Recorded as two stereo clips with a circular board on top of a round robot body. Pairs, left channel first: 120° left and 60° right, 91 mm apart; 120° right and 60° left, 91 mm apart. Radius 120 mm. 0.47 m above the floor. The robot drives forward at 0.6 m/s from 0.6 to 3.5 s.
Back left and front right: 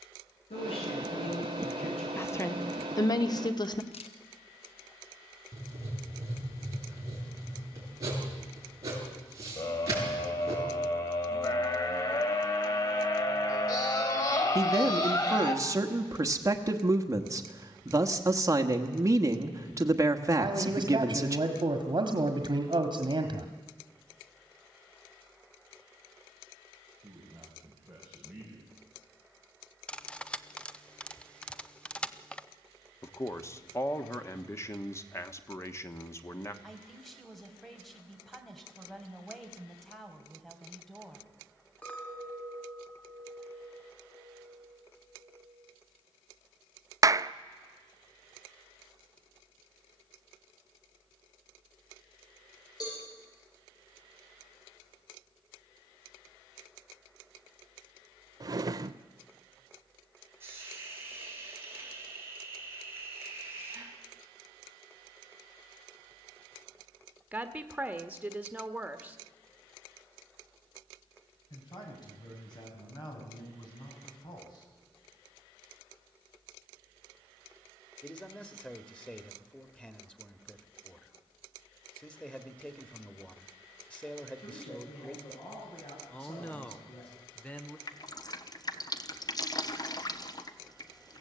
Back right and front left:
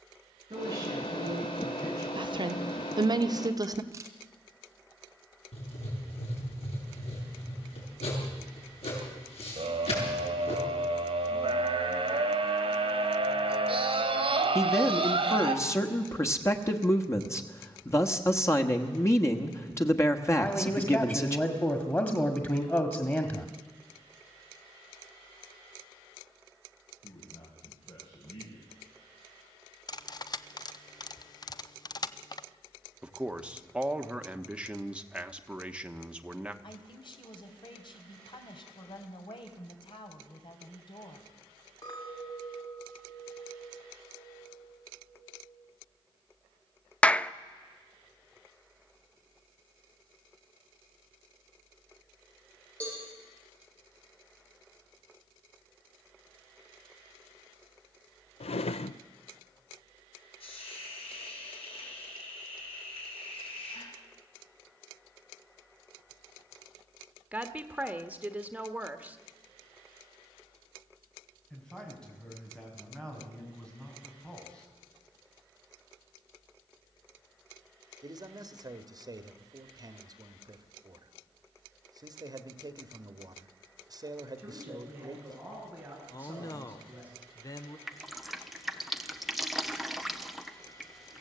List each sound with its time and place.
0.5 s a woman speaking: 110° left, 8 m; by 2.1 s 115° left, 8.5 m
2.2 s a woman speaking: 60° left, 1.6 m; by 3.8 s 100° left, 1.5 m
3.9 s a camera shutter: 120° left, 1.1 m
5.5 s writing: 115° right, 7 m
9.6 s a scream: 75° left, 3 m
14.6 s a man speaking: 85° right, 1.4 m
20.4 s a man speaking: 55° right, 1.6 m
27.0 s a man speaking: 145° right, 5 m
29.9 s cutlery clinking: 160° right, 0.7 m
33.0 s a man speaking: 130° left, 1.4 m
36.6 s a man speaking: 150° right, 3 m
41.8 s a clink: 165° right, 3 m
47.0 s a clap: 50° right, 0.7 m
52.8 s a cowbell: 165° left, 7.5 m
58.4 s a drawer: 110° right, 0.6 m
60.4 s a hiss: 125° right, 4.5 m
67.3 s a woman speaking: straight ahead, 1.4 m
71.5 s a man speaking: 160° left, 5.5 m
78.0 s a man speaking: 45° left, 1.5 m
84.4 s a man speaking: 135° left, 7.5 m
86.1 s a man speaking: 165° right, 1.6 m
87.9 s dripping: 150° left, 1.3 m